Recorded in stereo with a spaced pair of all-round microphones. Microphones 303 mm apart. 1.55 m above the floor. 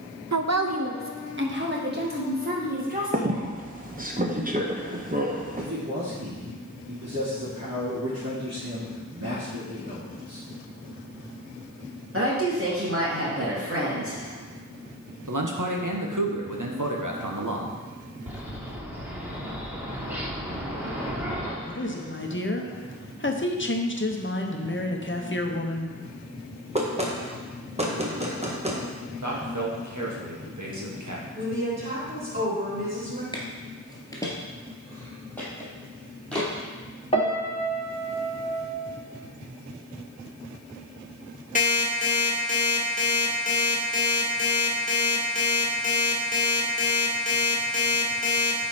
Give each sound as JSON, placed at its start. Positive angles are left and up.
{"t": 0.3, "sound": "a woman speaking", "side_deg": -65, "distance_m": 0.6}
{"t": 3.1, "sound": "a squeak", "side_deg": -30, "distance_m": 0.9}
{"t": 5.6, "sound": "a man speaking", "side_deg": -55, "distance_m": 2.5}
{"t": 12.1, "sound": "a woman speaking", "side_deg": -45, "distance_m": 2.5}
{"t": 15.3, "sound": "a man speaking", "side_deg": -80, "distance_m": 1.1}
{"t": 18.3, "sound": "a bird", "side_deg": -5, "distance_m": 1.7}
{"t": 21.6, "sound": "a woman speaking", "side_deg": 40, "distance_m": 0.9}
{"t": 26.8, "sound": "knocking", "side_deg": -20, "distance_m": 1.3}
{"t": 29.2, "sound": "a man speaking", "side_deg": -70, "distance_m": 1.8}
{"t": 31.3, "sound": "a woman speaking", "side_deg": -25, "distance_m": 3.5}
{"t": 33.3, "sound": "footsteps", "side_deg": 15, "distance_m": 1.6}
{"t": 37.1, "sound": "a piano", "side_deg": 20, "distance_m": 1.8}
{"t": 41.5, "sound": "an alarm clock", "side_deg": 25, "distance_m": 1.9}